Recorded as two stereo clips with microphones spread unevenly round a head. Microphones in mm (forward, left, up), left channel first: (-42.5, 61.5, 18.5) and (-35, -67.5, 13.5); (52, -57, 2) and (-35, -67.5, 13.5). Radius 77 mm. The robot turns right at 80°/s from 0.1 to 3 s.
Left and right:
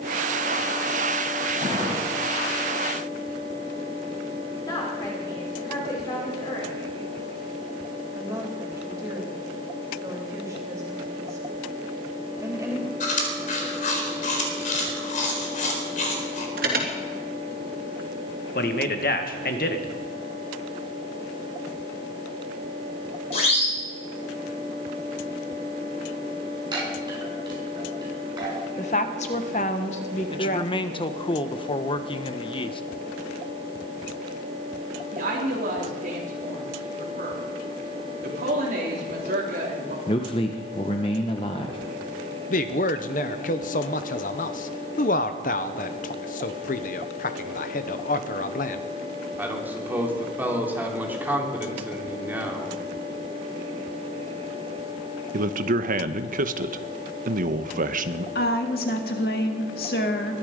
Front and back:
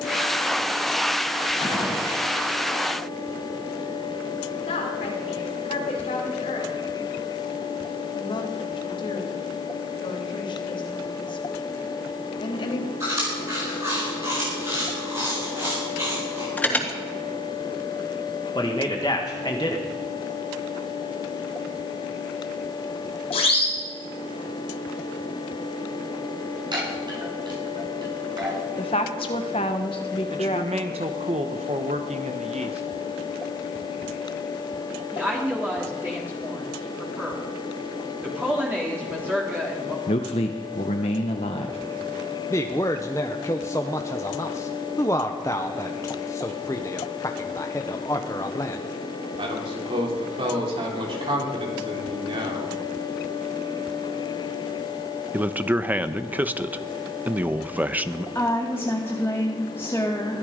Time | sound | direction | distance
1.6 | a gunshot | 30° right | 10 m
4.7 | a woman speaking | 25° left | 4.5 m
8.2 | a woman speaking | 15° right | 3.5 m
13.0 | chewing | 115° left | 4 m
16.6 | an alarm | 65° right | 3 m
18.6 | a man speaking | 70° left | 1.7 m
23.3 | a siren | 40° left | 4.5 m
26.7 | a chime | 145° right | 7 m
28.8 | a woman speaking | 45° left | 1.2 m
30.3 | a man speaking | 145° left | 1.1 m
35.1 | a woman speaking | 105° right | 3.5 m
40.1 | a man speaking | 35° left | 1.0 m
42.5 | a man speaking | 70° left | 0.9 m
49.4 | a man speaking | 160° right | 3.5 m
55.3 | a man speaking | 105° right | 1.0 m
58.4 | a woman speaking | 85° left | 2 m